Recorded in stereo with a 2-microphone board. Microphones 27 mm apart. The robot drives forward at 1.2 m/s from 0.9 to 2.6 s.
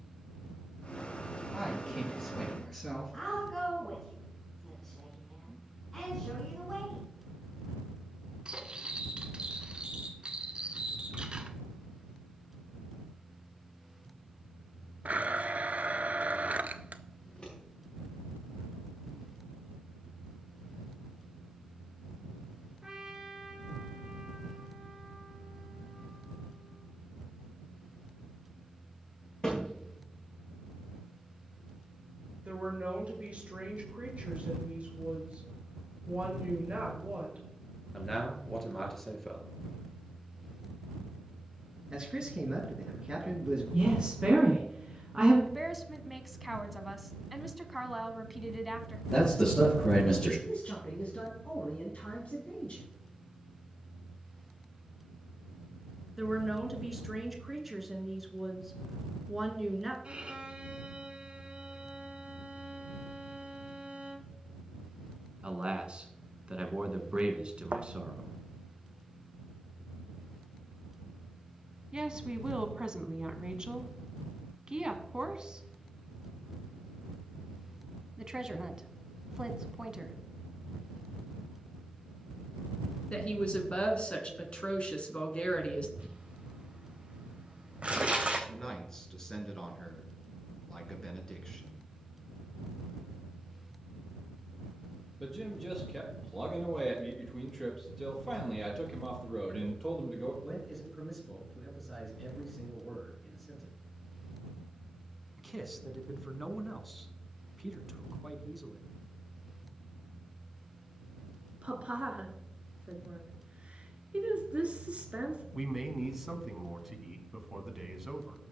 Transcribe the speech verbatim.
I can't explain it myself. I'll go with you, said the Shaggy Man, and show you the way. There were known to be strange creatures in these woods. One knew not what. And now, what am I to say further? As Chris came up to them, Catherine was... Yes, very. I have... Embarrassment makes cowards of us, and Mister Carlyle repeated it after. That's the stuff, cried Mister This jumping is done only in times of danger. There were known to be strange creatures in these woods. One knew not... Alas, that I bore the bravest to my sorrow. Yes, we will presently, Aunt Rachel. Gee up, horse. The treasure hunt. Flint's pointer. That he was above such atrocious vulgarity as... The nights descended on her like a benediction. But Jim just kept plugging away at me between trips until finally I took him off the road and told him to go... When is it permissible to emphasize every single word in a sentence? A kiss that had been for no one else, Peter took quite easily. Papa, said Mark, it is this suspense. We may need something more to eat before the day is over.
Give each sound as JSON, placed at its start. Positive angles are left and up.
{"t": 1.5, "sound": "a man speaking", "side_deg": 10, "distance_m": 5.0}
{"t": 3.1, "sound": "a woman speaking", "side_deg": 5, "distance_m": 6.5}
{"t": 8.4, "sound": "cutlery clinking", "side_deg": -35, "distance_m": 1.2}
{"t": 15.1, "sound": "a blender", "side_deg": -75, "distance_m": 0.6}
{"t": 17.2, "sound": "scissors", "side_deg": 35, "distance_m": 6.5}
{"t": 22.8, "sound": "a trumpet", "side_deg": -10, "distance_m": 3.0}
{"t": 29.4, "sound": "a thud", "side_deg": 25, "distance_m": 7.0}
{"t": 32.5, "sound": "a woman speaking", "side_deg": -60, "distance_m": 2.5}
{"t": 37.9, "sound": "a man speaking", "side_deg": 5, "distance_m": 2.5}
{"t": 41.9, "sound": "a man speaking", "side_deg": -30, "distance_m": 3.0}
{"t": 43.7, "sound": "a woman speaking", "side_deg": -20, "distance_m": 2.0}
{"t": 45.5, "sound": "a woman speaking", "side_deg": -5, "distance_m": 1.0}
{"t": 49.1, "sound": "a man speaking", "side_deg": 30, "distance_m": 3.5}
{"t": 50.5, "sound": "a man speaking", "side_deg": 60, "distance_m": 2.0}
{"t": 56.2, "sound": "a woman speaking", "side_deg": -5, "distance_m": 2.0}
{"t": 60.0, "sound": "a violin", "side_deg": -40, "distance_m": 1.6}
{"t": 65.4, "sound": "a man speaking", "side_deg": -40, "distance_m": 1.8}
{"t": 67.7, "sound": "a thud", "side_deg": -70, "distance_m": 1.4}
{"t": 71.9, "sound": "a woman speaking", "side_deg": -30, "distance_m": 1.1}
{"t": 78.2, "sound": "a woman speaking", "side_deg": -25, "distance_m": 1.1}
{"t": 83.1, "sound": "a woman speaking", "side_deg": 45, "distance_m": 2.0}
{"t": 86.0, "sound": "crumpling", "side_deg": -45, "distance_m": 3.5}
{"t": 88.5, "sound": "a man speaking", "side_deg": 25, "distance_m": 2.5}
{"t": 95.2, "sound": "a man speaking", "side_deg": 10, "distance_m": 3.5}
{"t": 100.4, "sound": "a man speaking", "side_deg": 0, "distance_m": 5.0}
{"t": 105.4, "sound": "a man speaking", "side_deg": 5, "distance_m": 1.2}
{"t": 111.6, "sound": "a woman speaking", "side_deg": -50, "distance_m": 2.0}
{"t": 115.5, "sound": "a man speaking", "side_deg": -5, "distance_m": 1.6}